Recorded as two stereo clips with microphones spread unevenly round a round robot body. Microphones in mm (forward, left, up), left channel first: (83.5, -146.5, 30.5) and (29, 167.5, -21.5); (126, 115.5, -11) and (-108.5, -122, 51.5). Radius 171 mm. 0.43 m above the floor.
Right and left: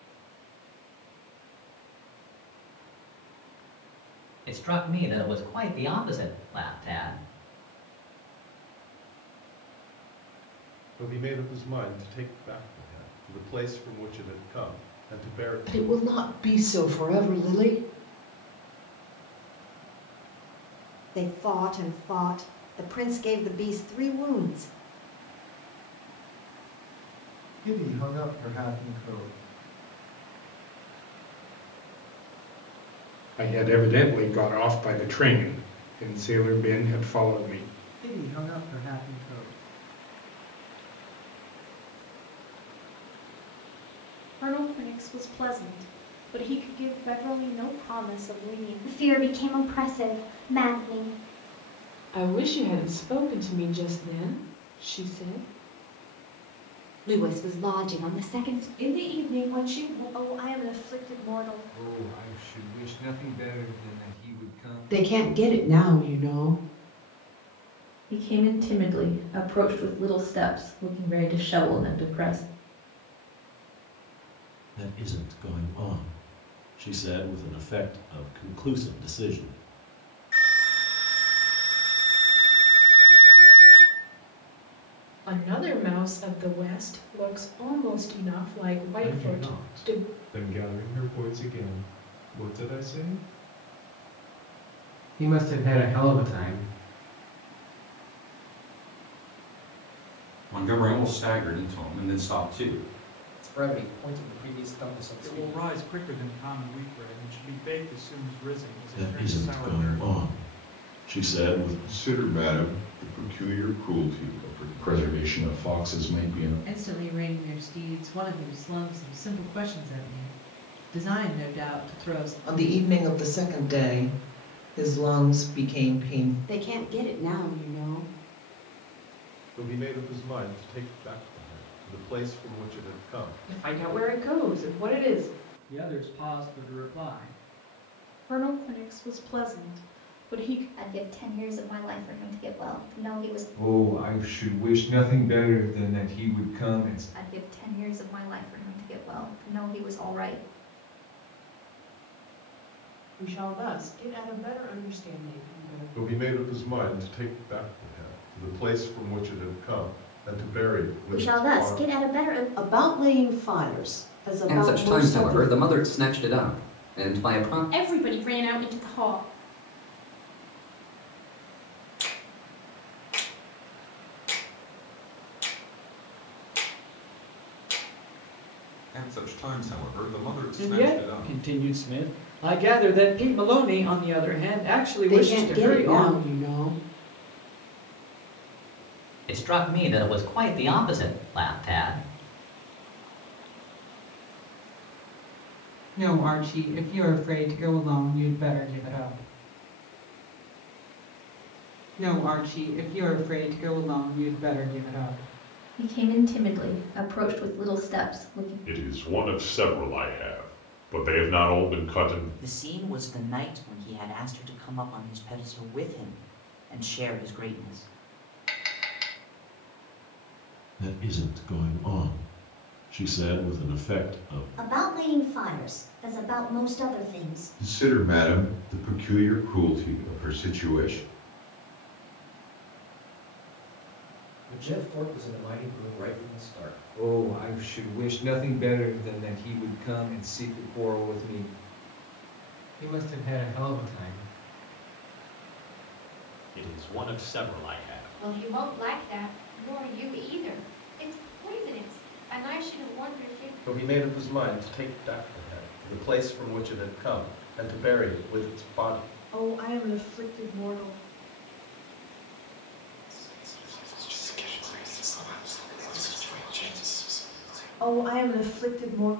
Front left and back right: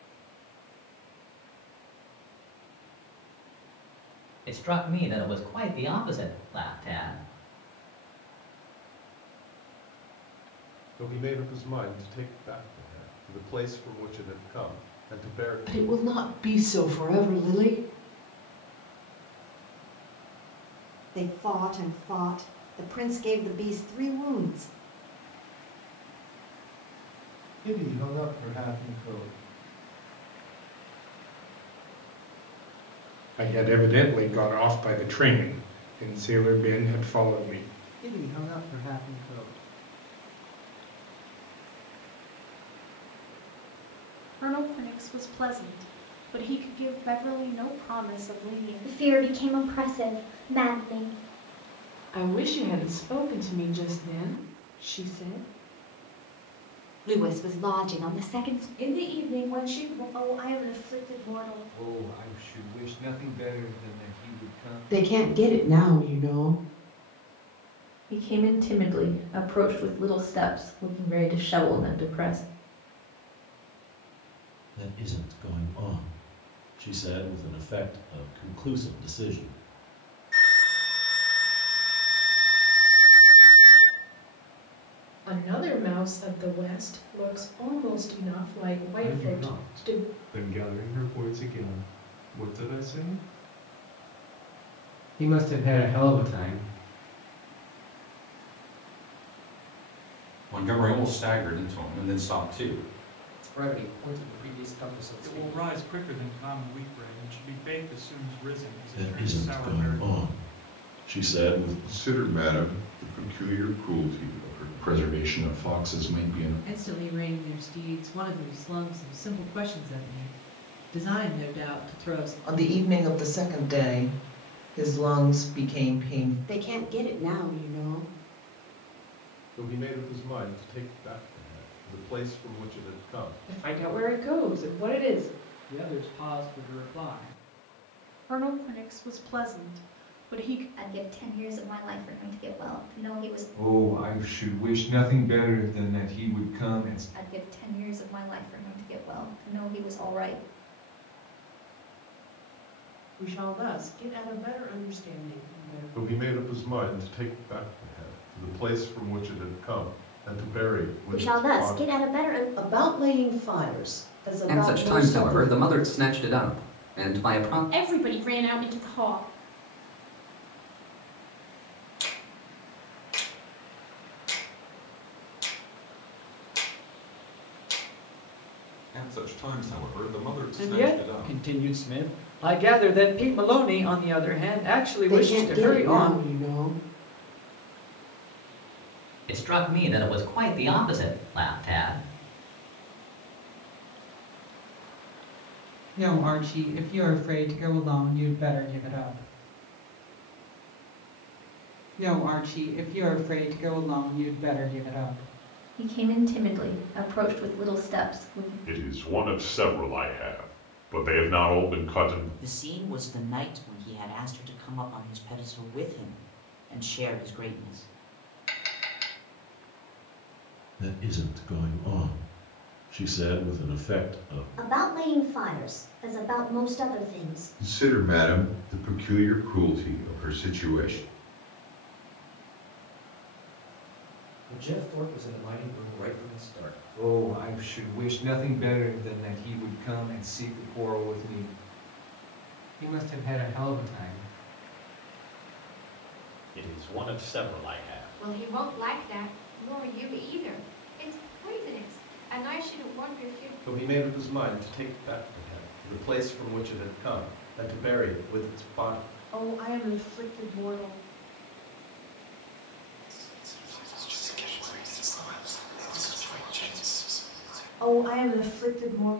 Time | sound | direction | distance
4.5 | a man speaking | 140° left | 2 m
11.0 | a man speaking | 95° left | 0.9 m
15.7 | a woman speaking | straight ahead | 0.8 m
21.1 | a woman speaking | 60° right | 0.9 m
27.6 | a man speaking | 145° left | 2 m
33.4 | a man speaking | 130° right | 0.8 m
38.0 | a man speaking | 105° left | 1.0 m
44.4 | a woman speaking | 145° right | 0.8 m
48.8 | a woman speaking | 85° right | 1.3 m
52.1 | a woman speaking | straight ahead | 0.7 m
57.1 | a woman speaking | 100° left | 0.9 m
58.8 | a woman speaking | 130° left | 1.7 m
60.1 | a woman speaking | 70° right | 1.1 m
61.7 | a man speaking | 110° right | 1.7 m
64.9 | a woman speaking | 40° left | 1.4 m
68.1 | a woman speaking | 100° left | 1.0 m
74.8 | a man speaking | 50° right | 1.2 m
80.3 | a flute | 35° right | 0.9 m
85.3 | a woman speaking | 140° left | 1.3 m
89.0 | a man speaking | 135° right | 1.6 m
95.2 | a man speaking | 95° left | 1.2 m
100.5 | a man speaking | 130° left | 1.6 m
103.4 | a man speaking | 110° right | 1.4 m
105.2 | a man speaking | 165° right | 0.9 m
109.0 | a man speaking | 165° left | 1.5 m
111.8 | a man speaking | 155° right | 1.0 m
114.8 | a man speaking | 160° right | 1.0 m
116.7 | a woman speaking | 100° left | 1.2 m
122.4 | a woman speaking | 20° right | 0.9 m
126.5 | a woman speaking | 115° left | 1.2 m
129.6 | a man speaking | 35° left | 1.2 m
133.5 | a woman speaking | 120° left | 2.5 m
135.7 | a man speaking | 95° left | 1.0 m
138.3 | a woman speaking | 160° right | 0.9 m
140.8 | a woman speaking | 165° left | 1.5 m
143.6 | a man speaking | 145° right | 1.4 m
147.1 | a woman speaking | 175° left | 1.1 m
153.2 | a woman speaking | 160° left | 2 m
155.9 | a man speaking | 135° left | 1.9 m
161.1 | a woman speaking | 125° left | 0.9 m
162.6 | a woman speaking | 50° right | 1.3 m
164.5 | a man speaking | 155° right | 1.1 m
167.7 | a woman speaking | 105° right | 0.8 m
172.0 | a finger snap | 15° left | 0.6 m
178.9 | a man speaking | 10° left | 1.0 m
180.6 | a man speaking | 110° left | 0.8 m
185.1 | a woman speaking | 40° right | 0.9 m
189.3 | a man speaking | 90° right | 1.6 m
196.0 | a woman speaking | 155° left | 2 m
202.0 | a woman speaking | 160° left | 0.9 m
205.8 | a woman speaking | 115° right | 1.0 m
208.7 | a man speaking | 15° right | 0.9 m
212.4 | a man speaking | 145° left | 0.9 m
218.5 | tapping | 25° left | 0.9 m
220.8 | a man speaking | 20° right | 1.3 m
224.6 | a woman speaking | 130° left | 1.8 m
227.6 | a man speaking | 100° right | 1.6 m
234.5 | a man speaking | 145° left | 1.8 m
236.9 | a man speaking | 125° right | 1.3 m
242.8 | a man speaking | 155° right | 1.3 m
246.6 | a man speaking | 65° right | 1.2 m
248.2 | a woman speaking | 170° left | 2.0 m
253.7 | a man speaking | 95° right | 1.4 m
259.3 | a woman speaking | 45° right | 1.5 m
263.1 | whispering | 155° right | 0.8 m
267.8 | a woman speaking | 75° right | 1.6 m